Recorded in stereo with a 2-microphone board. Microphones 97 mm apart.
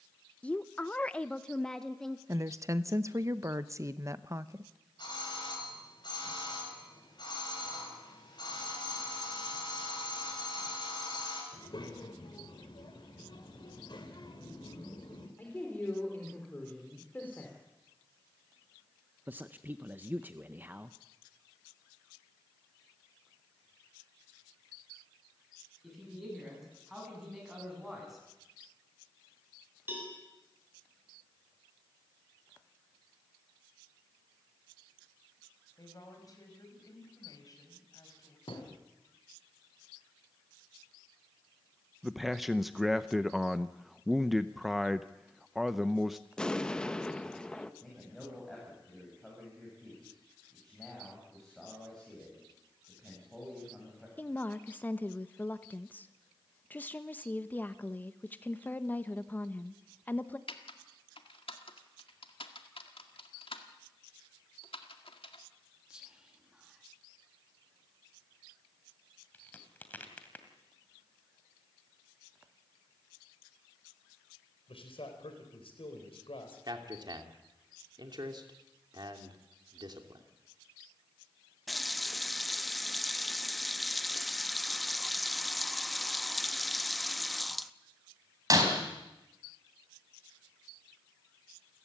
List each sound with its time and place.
0.4 s a woman speaking: 15° left (ahead or behind), 0.6 m; by 2.2 s 5° left (ahead or behind), 1.5 m
2.3 s a woman speaking: 35° right (ahead or behind), 0.8 m
5.0 s a doorbell: 55° left (ahead or behind), 6.5 m
11.5 s a child speaking: 55° left (ahead or behind), 3 m
15.4 s a man speaking: 20° left (ahead or behind), 3.5 m
19.3 s a man speaking: 20° right (ahead or behind), 0.6 m
25.8 s a man speaking: centre (ahead or behind), 7.5 m
29.9 s a cowbell: 25° right (ahead or behind), 7 m
35.8 s a woman speaking: 40° left (ahead or behind), 6 m
38.5 s a thud: 70° left (ahead or behind), 3.5 m
42.0 s a man speaking: centre (ahead or behind), 0.6 m
46.4 s an explosion: 10° left (ahead or behind), 1.0 m
47.8 s a man speaking: 5° left (ahead or behind), 6.5 m
54.2 s a woman speaking: 20° left (ahead or behind), 1.1 m
60.5 s typing on a keyboard: 75° left (ahead or behind), 1.9 m
65.9 s whispering: 10° right (ahead or behind), 1.3 m
69.3 s a crack: 20° left (ahead or behind), 2.5 m
74.7 s a man speaking: 75° left (ahead or behind), 4.5 m
76.7 s a man speaking: 50° right (ahead or behind), 2.5 m
81.7 s a running tap: centre (ahead or behind), 0.6 m
88.5 s breaking glass: 40° right (ahead or behind), 3.5 m